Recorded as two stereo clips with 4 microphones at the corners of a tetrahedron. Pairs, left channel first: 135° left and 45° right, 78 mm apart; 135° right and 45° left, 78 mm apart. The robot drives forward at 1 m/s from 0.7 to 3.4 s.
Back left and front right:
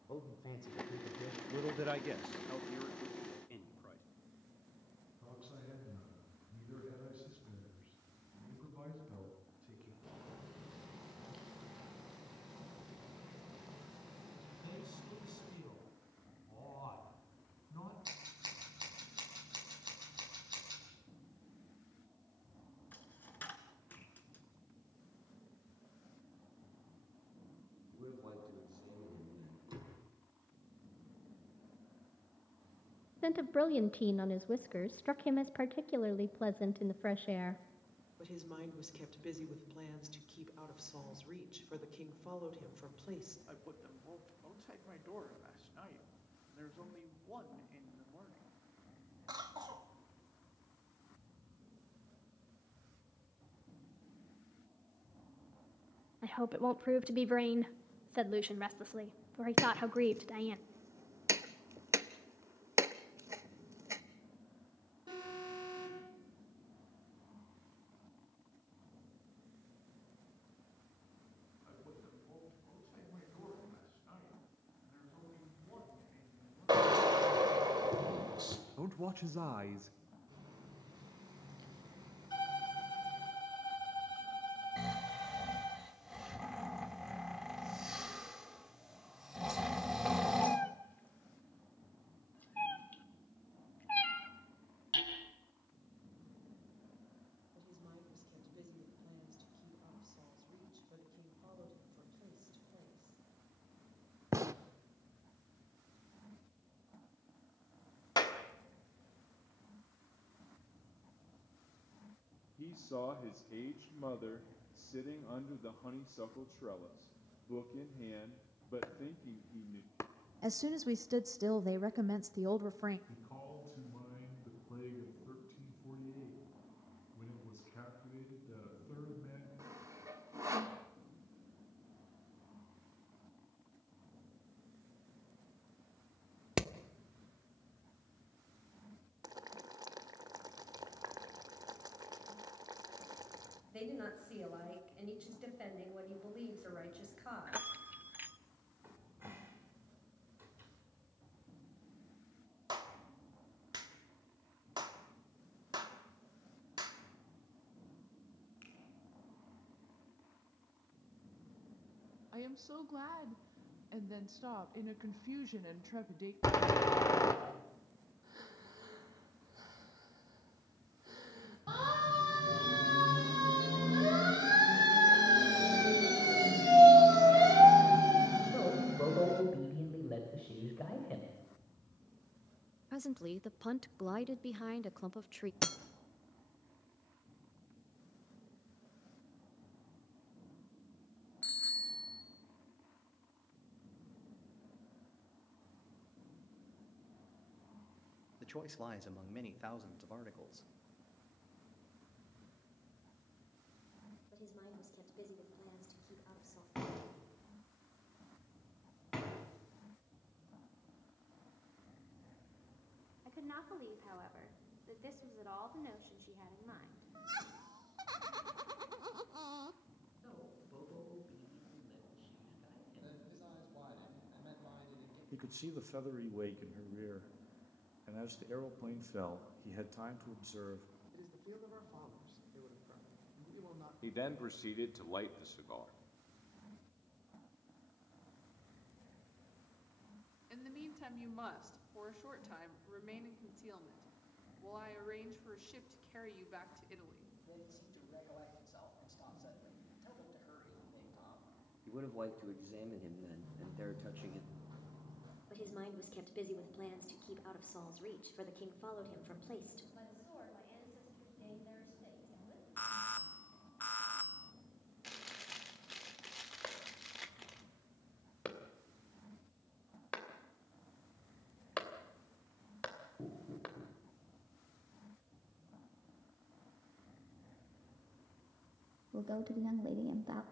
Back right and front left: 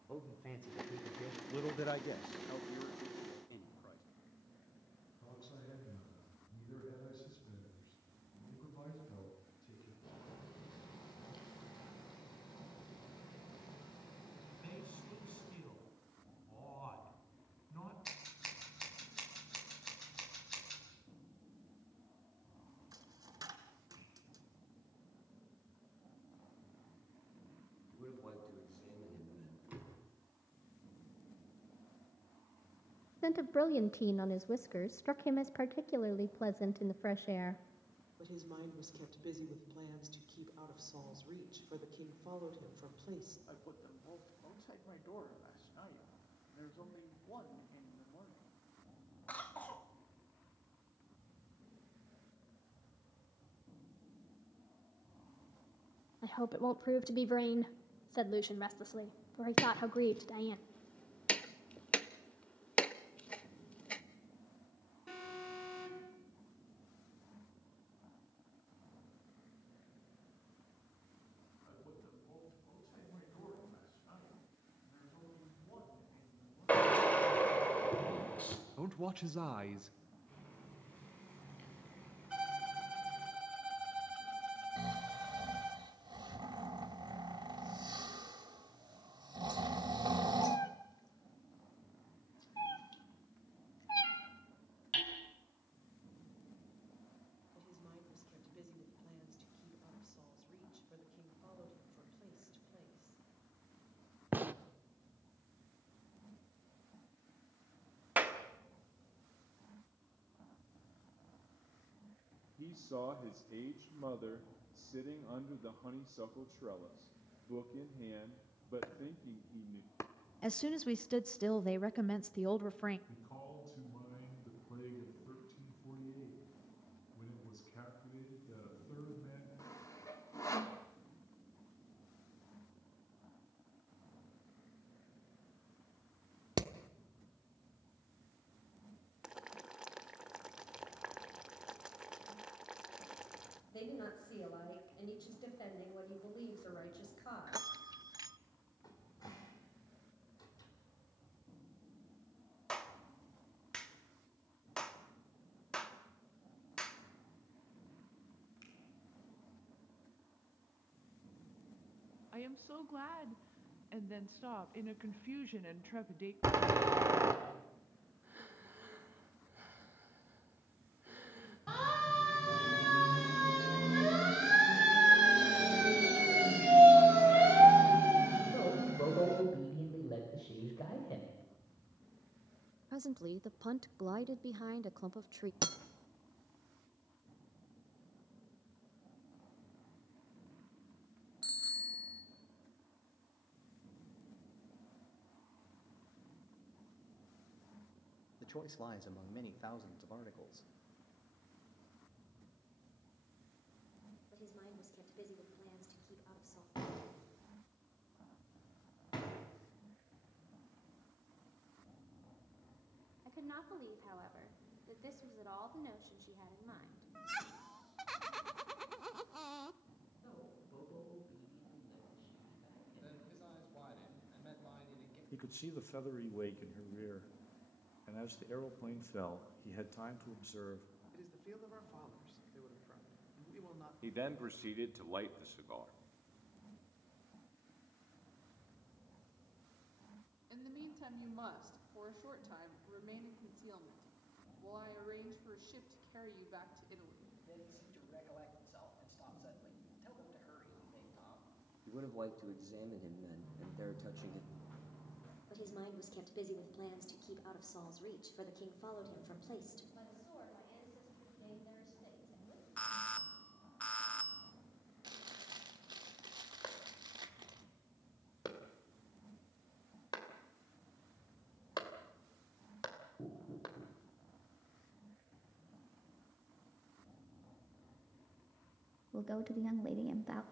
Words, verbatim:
Old and fancy people here. Little did I guess how dear it would be at any price. Thoughts I had none, neither had I suspenders. You provide help, take it. Face with skill. Odd. Not... Would have liked to examine him then. The scent of brilliantine on his whiskers struck him as particularly pleasant in the fresh air. But his mind was kept busy with plans to keep out of Saul's reach, for the king followed him from place. I put them both outside my door last night. There's only one in the morning. I hope it won't prove to be Vrain, said Lucian restlessly, for he thought how grieved Diane. Don't watch his eyes. He saw his aged mother sitting under the honeysuckle trellis, book in hand, but thinking he knew. As soon as we stood still, they recommenced the old refrain. He called to mind the plague of thirteen forty-eight, when it was calculated that a third of men... They do not see alike, and each is defending what he believes a righteous cause. I am so glad, and then stop in a confusion and trepidation. Presently, the punt glided behind a clump of trees. The choice lies among many thousands of articles. But his mind was kept busy with plans to keep out of Saul. I could not believe, however, that this was at all the notion she had in mind. So, Bobo obediently let the shoes guide him. Then his eyes widened and met mine in a gap. He could see the feathery wake in her rear, and as the aeroplane fell, he had time to observe. It is the field of our fathers, they would have cried, and we will not... He then proceeded to light the cigar. In the meantime, you must, for a short time, remain in concealment, while I arrange for a ship to carry you back to Italy. Then he seemed to recollect himself and stopped suddenly. Tell them to hurry, he begged Tom. He would have liked to examine him then, and there touching him. But his mind was kept busy with plans to keep out of Saul's reach, for the king followed him from place to... By the sword my ancestors gained their estates, and with... We'll go to the young lady and bow.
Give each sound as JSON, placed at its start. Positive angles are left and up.
{"t": 0.1, "sound": "a man speaking", "azimuth_deg": 155, "distance_m": 2.5}
{"t": 1.5, "sound": "a man speaking", "azimuth_deg": -50, "distance_m": 0.5}
{"t": 5.2, "sound": "a man speaking", "azimuth_deg": -120, "distance_m": 6.0}
{"t": 10.0, "sound": "boiling", "azimuth_deg": -130, "distance_m": 6.0}
{"t": 14.6, "sound": "a man speaking", "azimuth_deg": 155, "distance_m": 6.0}
{"t": 18.1, "sound": "scissors", "azimuth_deg": -50, "distance_m": 7.0}
{"t": 22.9, "sound": "a dropped coin", "azimuth_deg": 70, "distance_m": 2.0}
{"t": 27.9, "sound": "a man speaking", "azimuth_deg": -55, "distance_m": 8.5}
{"t": 29.7, "sound": "a door slam", "azimuth_deg": -25, "distance_m": 6.0}
{"t": 33.2, "sound": "a woman speaking", "azimuth_deg": -170, "distance_m": 0.6}
{"t": 38.2, "sound": "a woman speaking", "azimuth_deg": 35, "distance_m": 3.5}
{"t": 43.5, "sound": "a man speaking", "azimuth_deg": -130, "distance_m": 2.5}
{"t": 49.3, "sound": "a cough", "azimuth_deg": -65, "distance_m": 1.0}
{"t": 56.2, "sound": "a woman speaking", "azimuth_deg": -120, "distance_m": 0.8}
{"t": 59.6, "sound": "chopping", "azimuth_deg": -70, "distance_m": 0.7}
{"t": 65.1, "sound": "an alarm", "azimuth_deg": -55, "distance_m": 9.0}
{"t": 71.7, "sound": "a man speaking", "azimuth_deg": -155, "distance_m": 9.5}
{"t": 76.7, "sound": "a drill", "azimuth_deg": -65, "distance_m": 2.5}
{"t": 78.8, "sound": "a man speaking", "azimuth_deg": -25, "distance_m": 0.9}
{"t": 80.3, "sound": "boiling", "azimuth_deg": -65, "distance_m": 6.5}
{"t": 82.3, "sound": "a violin", "azimuth_deg": 125, "distance_m": 3.5}
{"t": 84.8, "sound": "snoring", "azimuth_deg": 35, "distance_m": 1.3}
{"t": 90.4, "sound": "a cat meowing", "azimuth_deg": -160, "distance_m": 1.2}
{"t": 94.9, "sound": "hammering", "azimuth_deg": -60, "distance_m": 6.5}
{"t": 97.5, "sound": "a woman speaking", "azimuth_deg": -35, "distance_m": 5.0}
{"t": 104.3, "sound": "a gunshot", "azimuth_deg": -10, "distance_m": 0.7}
{"t": 108.2, "sound": "a clap", "azimuth_deg": 115, "distance_m": 1.8}
{"t": 112.6, "sound": "a man speaking", "azimuth_deg": 85, "distance_m": 1.1}
{"t": 118.8, "sound": "chopping", "azimuth_deg": 180, "distance_m": 0.9}
{"t": 120.4, "sound": "a woman speaking", "azimuth_deg": -60, "distance_m": 0.6}
{"t": 123.1, "sound": "a man speaking", "azimuth_deg": -170, "distance_m": 7.5}
{"t": 129.6, "sound": "sawing", "azimuth_deg": -90, "distance_m": 1.6}
{"t": 136.6, "sound": "hammering", "azimuth_deg": 35, "distance_m": 0.9}
{"t": 139.2, "sound": "boiling", "azimuth_deg": -35, "distance_m": 0.9}
{"t": 143.7, "sound": "a woman speaking", "azimuth_deg": -120, "distance_m": 6.0}
{"t": 147.5, "sound": "a bell", "azimuth_deg": 20, "distance_m": 0.5}
{"t": 148.8, "sound": "a cupboard door", "azimuth_deg": -105, "distance_m": 4.0}
{"t": 152.7, "sound": "a clap", "azimuth_deg": -55, "distance_m": 1.7}
{"t": 158.6, "sound": "a finger snap", "azimuth_deg": -165, "distance_m": 7.5}
{"t": 162.3, "sound": "a woman speaking", "azimuth_deg": -15, "distance_m": 0.8}
{"t": 166.4, "sound": "a door slam", "azimuth_deg": 95, "distance_m": 1.9}
{"t": 168.2, "sound": "breathing", "azimuth_deg": -20, "distance_m": 2.5}
{"t": 171.7, "sound": "a siren", "azimuth_deg": -55, "distance_m": 6.0}
{"t": 178.5, "sound": "a man speaking", "azimuth_deg": -155, "distance_m": 4.5}
{"t": 182.9, "sound": "a woman speaking", "azimuth_deg": 45, "distance_m": 0.5}
{"t": 185.6, "sound": "breaking glass", "azimuth_deg": 50, "distance_m": 0.9}
{"t": 191.4, "sound": "a bicycle bell", "azimuth_deg": 65, "distance_m": 4.0}
{"t": 198.4, "sound": "a man speaking", "azimuth_deg": -140, "distance_m": 1.3}
{"t": 204.3, "sound": "a woman speaking", "azimuth_deg": 175, "distance_m": 4.5}
{"t": 206.8, "sound": "a door slam", "azimuth_deg": -140, "distance_m": 6.5}
{"t": 213.2, "sound": "a woman speaking", "azimuth_deg": 5, "distance_m": 2.5}
{"t": 217.2, "sound": "laughter", "azimuth_deg": -40, "distance_m": 0.6}
{"t": 220.2, "sound": "a man speaking", "azimuth_deg": -130, "distance_m": 8.5}
{"t": 223.0, "sound": "a man speaking", "azimuth_deg": -55, "distance_m": 7.0}
{"t": 225.3, "sound": "a man speaking", "azimuth_deg": -85, "distance_m": 1.3}
{"t": 231.1, "sound": "a man speaking", "azimuth_deg": -45, "distance_m": 3.5}
{"t": 234.0, "sound": "a man speaking", "azimuth_deg": 100, "distance_m": 1.4}
{"t": 240.5, "sound": "a woman speaking", "azimuth_deg": 40, "distance_m": 2.5}
{"t": 247.4, "sound": "a man speaking", "azimuth_deg": 165, "distance_m": 6.5}
{"t": 251.9, "sound": "a man speaking", "azimuth_deg": 15, "distance_m": 1.9}
{"t": 253.4, "sound": "footsteps", "azimuth_deg": -55, "distance_m": 6.0}
{"t": 255.5, "sound": "a woman speaking", "azimuth_deg": -155, "distance_m": 3.0}
{"t": 259.9, "sound": "a woman speaking", "azimuth_deg": -165, "distance_m": 7.0}
{"t": 262.8, "sound": "a doorbell", "azimuth_deg": 165, "distance_m": 0.7}
{"t": 265.0, "sound": "chewing", "azimuth_deg": 45, "distance_m": 1.8}
{"t": 266.6, "sound": "a clap", "azimuth_deg": -155, "distance_m": 3.0}
{"t": 273.2, "sound": "knocking", "azimuth_deg": -130, "distance_m": 9.5}
{"t": 279.1, "sound": "a woman speaking", "azimuth_deg": -40, "distance_m": 1.2}